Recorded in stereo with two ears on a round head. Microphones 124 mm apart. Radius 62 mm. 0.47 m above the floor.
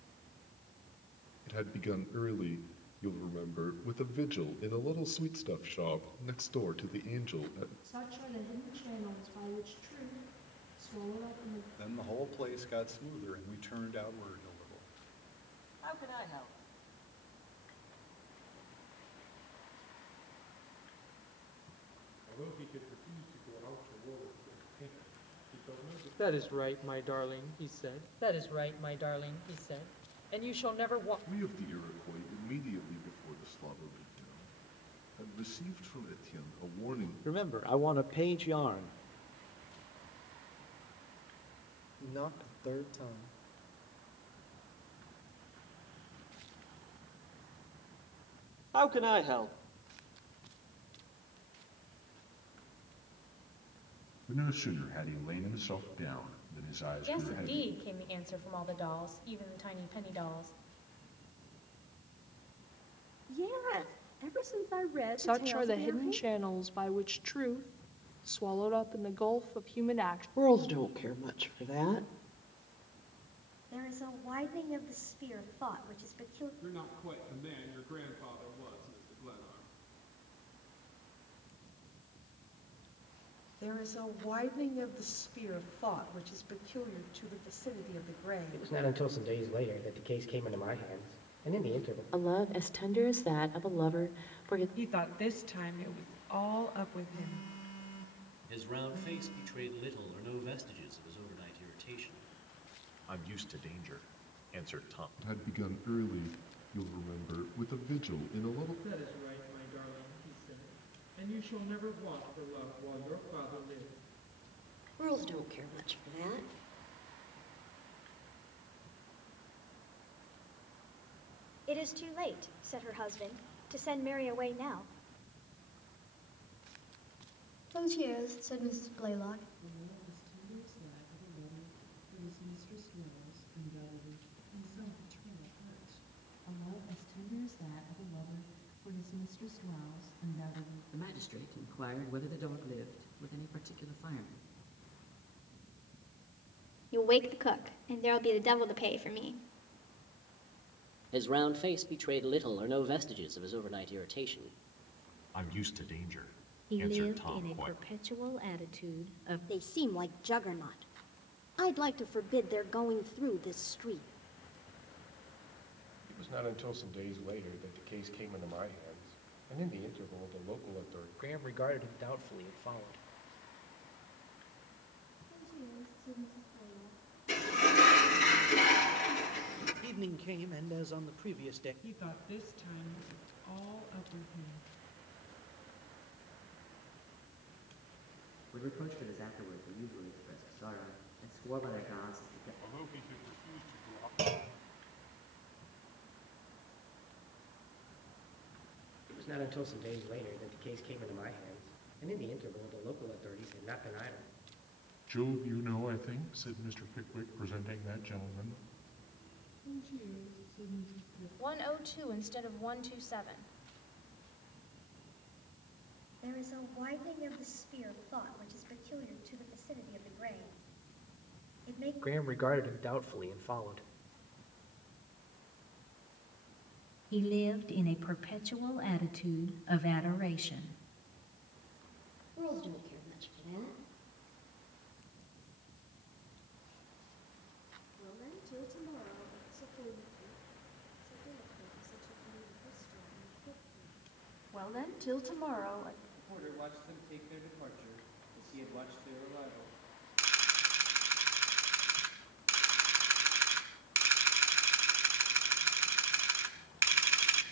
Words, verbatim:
It had begun early, you'll remember, with a vigil in a little sweetstuff shop next door to the Angel. At... Such are the hidden channels by which truth, swallowed up in the... Then the whole place got smoother and we turned outward a little. How can I help? Although he had refused to go out to war with the king, he felt no... That is right, my darling, he said. That is right, my darling, he said. And you shall never want... We of the Iroquois, immediately before the slaughter began, had received from Etienne a warning. Remember, I want a page yarn. He knocked a third time. How can I help? But no sooner had he lain himself down than his eyes yes, grew heavy. Yes, indeed, came the answer from all the dolls, even the tiny penny dolls. Yes, ever since I read Such are the hidden channels by which truth, swallowed up in the gulf of human action. Girls don't care much for that. There is a widening of the sphere of thought which is peculiar. You're not quite the man your grandfather was, Mister Glenarm. There is a widening of the sphere of thought which is peculiar to the vicinity of the grave. It was not until some days later that the case came into my hands, and in the interval. A love as tender as that of a lover for his... He thought this time it was all up with him. His round face betrayed little or no vestiges of his overnight irritation. I'm used to danger, answered Tom. It had begun early, you'll remember, with a vigil in a little... That is right, my darling, he said. And you shall never want for love while your father lives. Girls don't care much for that. It is too late, said her husband, to send Mary away now. So she is, said Missus Blaylock. The love as tender as that of a lover for his mistress was, undoubtedly, in some eternal heart. A love as tender as that of a lover for his mistress was, undoubtedly. The magistrate inquired whether the dog lived with any particular fireman. You'll wake the cook, and there'll be the devil to pay for me. His round face betrayed little or no vestiges of his overnight irritation. I'm used to danger, he answered Tom in a quietly. Perpetual attitude of... They seem like Juggernaut. I'd like to forbid their going through this street. It was not until some days later that the case came into my hands, and in the interval, the local authority... Graham regarded him doubtfully and followed. Evening came, and as on the previous day, he thought this time it was all up with him. When reproached with his afterward, he usually expressed sorrow and swore by their gods that the... Although he had refused to go out... It was not until some days later that the case came into my hands, and in the interval, the local authorities had not been idle. Jove, you know, I think, said Mister Pickwick, presenting that gentleman. one oh two instead of one two seven. There is a widening of the sphere of thought which is peculiar to the vicinity of the grave. It makes... Graham regarded him doubtfully and followed. He lived in a perpetual attitude of adoration. Girls don't care much for that. Well then, till tomorrow. Well then, till tomorrow. The porter watched them take their departure, as he had watched their arrival.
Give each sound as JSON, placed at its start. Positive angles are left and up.
{"t": 1.5, "sound": "a man speaking", "side_deg": 55, "distance_m": 1.8}
{"t": 7.8, "sound": "a woman speaking", "side_deg": -35, "distance_m": 4.5}
{"t": 11.8, "sound": "a man speaking", "side_deg": 50, "distance_m": 2.0}
{"t": 15.8, "sound": "a man speaking", "side_deg": 25, "distance_m": 4.0}
{"t": 22.3, "sound": "a man speaking", "side_deg": 5, "distance_m": 8.5}
{"t": 26.2, "sound": "a woman speaking", "side_deg": 30, "distance_m": 1.4}
{"t": 28.2, "sound": "a woman speaking", "side_deg": 40, "distance_m": 1.5}
{"t": 31.3, "sound": "a man speaking", "side_deg": 60, "distance_m": 3.0}
{"t": 37.2, "sound": "a man speaking", "side_deg": 40, "distance_m": 0.9}
{"t": 42.0, "sound": "a man speaking", "side_deg": 40, "distance_m": 1.2}
{"t": 48.7, "sound": "a man speaking", "side_deg": -30, "distance_m": 1.0}
{"t": 54.3, "sound": "a man speaking", "side_deg": 25, "distance_m": 3.5}
{"t": 57.1, "sound": "a woman speaking", "side_deg": 30, "distance_m": 2.0}
{"t": 63.3, "sound": "a woman speaking", "side_deg": -20, "distance_m": 1.3}
{"t": 65.2, "sound": "a woman speaking", "side_deg": 5, "distance_m": 0.9}
{"t": 70.4, "sound": "a woman speaking", "side_deg": 30, "distance_m": 1.1}
{"t": 73.7, "sound": "a woman speaking", "side_deg": -15, "distance_m": 3.0}
{"t": 76.6, "sound": "a man speaking", "side_deg": -10, "distance_m": 5.5}
{"t": 83.6, "sound": "a woman speaking", "side_deg": 40, "distance_m": 2.5}
{"t": 88.5, "sound": "a man speaking", "side_deg": 45, "distance_m": 2.5}
{"t": 92.1, "sound": "a woman speaking", "side_deg": 15, "distance_m": 1.2}
{"t": 94.8, "sound": "a woman speaking", "side_deg": 65, "distance_m": 2.5}
{"t": 97.1, "sound": "a phone buzzing", "side_deg": 35, "distance_m": 8.5}
{"t": 98.5, "sound": "a man speaking", "side_deg": -65, "distance_m": 3.5}
{"t": 103.1, "sound": "a man speaking", "side_deg": 0, "distance_m": 1.6}
{"t": 105.2, "sound": "a man speaking", "side_deg": 30, "distance_m": 2.0}
{"t": 108.8, "sound": "a woman speaking", "side_deg": -45, "distance_m": 5.0}
{"t": 115.0, "sound": "a woman speaking", "side_deg": -60, "distance_m": 2.0}
{"t": 121.7, "sound": "a woman speaking", "side_deg": -10, "distance_m": 1.5}
{"t": 127.7, "sound": "a woman speaking", "side_deg": 20, "distance_m": 1.9}
{"t": 129.6, "sound": "a woman speaking", "side_deg": -70, "distance_m": 9.0}
{"t": 136.5, "sound": "a woman speaking", "side_deg": 35, "distance_m": 4.0}
{"t": 140.9, "sound": "a man speaking", "side_deg": 20, "distance_m": 5.5}
{"t": 146.9, "sound": "a woman speaking", "side_deg": 45, "distance_m": 1.1}
{"t": 151.1, "sound": "a man speaking", "side_deg": -30, "distance_m": 1.1}
{"t": 155.3, "sound": "a man speaking", "side_deg": 50, "distance_m": 2.0}
{"t": 156.7, "sound": "a woman speaking", "side_deg": -50, "distance_m": 1.2}
{"t": 159.5, "sound": "a woman speaking", "side_deg": 30, "distance_m": 0.9}
{"t": 166.1, "sound": "a man speaking", "side_deg": -35, "distance_m": 2.5}
{"t": 171.2, "sound": "a man speaking", "side_deg": 60, "distance_m": 1.7}
{"t": 175.3, "sound": "a woman speaking", "side_deg": 20, "distance_m": 4.0}
{"t": 177.3, "sound": "a sliding door", "side_deg": 50, "distance_m": 6.0}
{"t": 179.8, "sound": "a man speaking", "side_deg": -45, "distance_m": 1.3}
{"t": 181.8, "sound": "a woman speaking", "side_deg": 45, "distance_m": 3.5}
{"t": 188.5, "sound": "a man speaking", "side_deg": 20, "distance_m": 6.0}
{"t": 192.6, "sound": "a man speaking", "side_deg": 60, "distance_m": 3.0}
{"t": 194.2, "sound": "a clunk", "side_deg": -50, "distance_m": 1.0}
{"t": 199.1, "sound": "a man speaking", "side_deg": -5, "distance_m": 6.5}
{"t": 205.1, "sound": "a man speaking", "side_deg": 10, "distance_m": 3.5}
{"t": 209.7, "sound": "a woman speaking", "side_deg": 45, "distance_m": 6.0}
{"t": 211.4, "sound": "a woman speaking", "side_deg": 30, "distance_m": 1.9}
{"t": 216.2, "sound": "a woman speaking", "side_deg": -60, "distance_m": 2.5}
{"t": 222.0, "sound": "a man speaking", "side_deg": 15, "distance_m": 1.8}
{"t": 227.1, "sound": "a woman speaking", "side_deg": 60, "distance_m": 2.5}
{"t": 232.4, "sound": "a woman speaking", "side_deg": -30, "distance_m": 9.0}
{"t": 238.0, "sound": "a woman speaking", "side_deg": 30, "distance_m": 9.5}
{"t": 244.5, "sound": "a woman speaking", "side_deg": 10, "distance_m": 2.5}
{"t": 246.2, "sound": "a man speaking", "side_deg": -50, "distance_m": 4.0}
{"t": 250.2, "sound": "a camera shutter", "side_deg": -20, "distance_m": 1.7}